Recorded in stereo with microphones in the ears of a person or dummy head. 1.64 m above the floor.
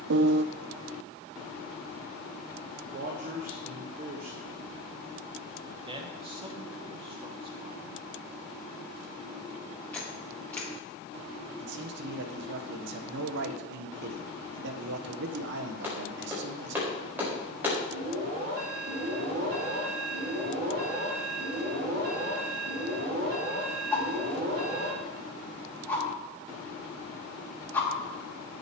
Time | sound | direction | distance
0.1 | a piano | 70° right (ahead or behind) | 0.6 m
2.9 | a man speaking | 45° right (ahead or behind) | 1.3 m
5.8 | a man speaking | 20° right (ahead or behind) | 1.5 m
9.9 | a camera shutter | 5° left (ahead or behind) | 2.5 m
11.6 | a man speaking | 60° right (ahead or behind) | 1.1 m
15.8 | a clap | 5° right (ahead or behind) | 4.5 m
17.9 | an alarm | 55° right (ahead or behind) | 6 m
23.9 | a whoosh | 10° left (ahead or behind) | 2.5 m